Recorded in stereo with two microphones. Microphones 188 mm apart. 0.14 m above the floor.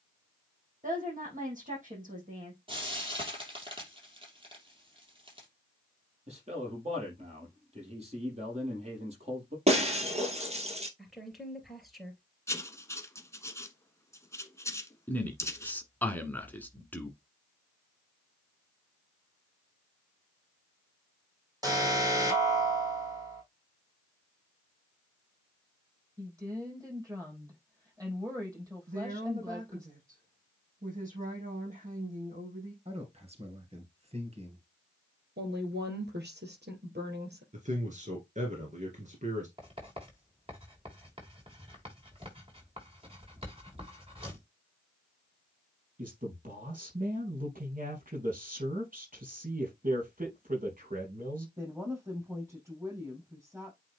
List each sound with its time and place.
0.8 s a woman speaking: 45° right (ahead or behind), 5 m
2.7 s frying: 30° right (ahead or behind), 4.5 m
6.3 s a man speaking: 35° right (ahead or behind), 5 m
9.7 s breaking glass: 35° right (ahead or behind), 1.9 m
11.0 s a woman speaking: centre (ahead or behind), 3 m
12.5 s writing: 15° left (ahead or behind), 1.0 m
15.1 s a man speaking: 10° left (ahead or behind), 1.4 m
21.6 s an alarm: 20° right (ahead or behind), 3.5 m
26.2 s a woman speaking: 20° right (ahead or behind), 5 m
28.9 s a woman speaking: 45° right (ahead or behind), 5 m
32.9 s a man speaking: 35° right (ahead or behind), 3 m
35.4 s a woman speaking: 65° right (ahead or behind), 2.5 m
37.5 s a man speaking: 40° right (ahead or behind), 2 m
39.6 s writing: 30° right (ahead or behind), 5.5 m
46.0 s a man speaking: 50° right (ahead or behind), 4.5 m
51.6 s a woman speaking: 15° right (ahead or behind), 4.5 m